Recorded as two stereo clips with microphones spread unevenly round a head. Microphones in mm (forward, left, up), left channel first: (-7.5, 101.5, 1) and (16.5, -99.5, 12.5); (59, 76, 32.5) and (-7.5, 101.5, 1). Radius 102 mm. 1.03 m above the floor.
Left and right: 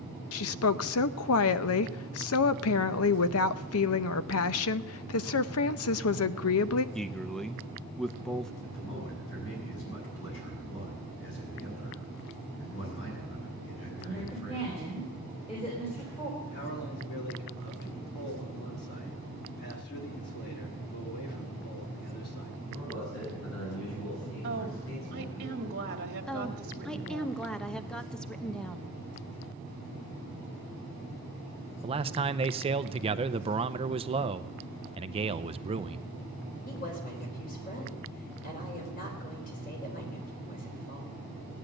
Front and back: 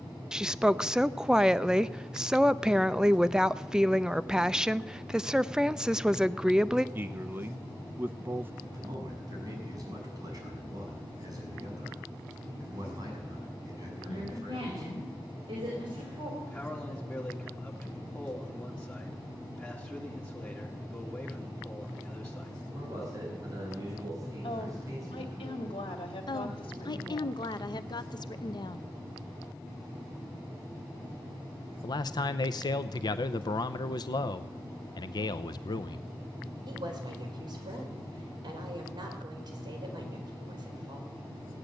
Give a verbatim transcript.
She spoke so quietly, so apparently without feeling or passion, that Sir Francis was agreeably, eagerly, with both. At the moment, there may be as much pleasure in one as in the other. One might have. Brandon, is it Mister Poole? Power lines barely come up to the pole on one side, pass through the insulator, and go away from the pole on the other side. Was it an unusual scene? Oh, I am glad I have got this written down. I am glad I have got this written down. The last time they sailed together, the barometer was low, and a gale was brewing. He was my nephew's friend, and I am not going to say that my nephew was at fault.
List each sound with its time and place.
0.3 s a woman speaking: 85° left, 0.7 m
7.0 s a man speaking: straight behind, 0.7 m
8.6 s a man speaking: 125° left, 7 m
14.0 s a woman speaking: 160° left, 4.5 m
16.4 s a man speaking: 60° left, 3.5 m
22.6 s a man speaking: 120° left, 8 m
24.4 s a woman speaking: 40° right, 1.9 m
26.3 s a woman speaking: 10° left, 1.0 m
31.8 s a man speaking: 40° right, 0.6 m
36.7 s a woman speaking: 145° left, 4 m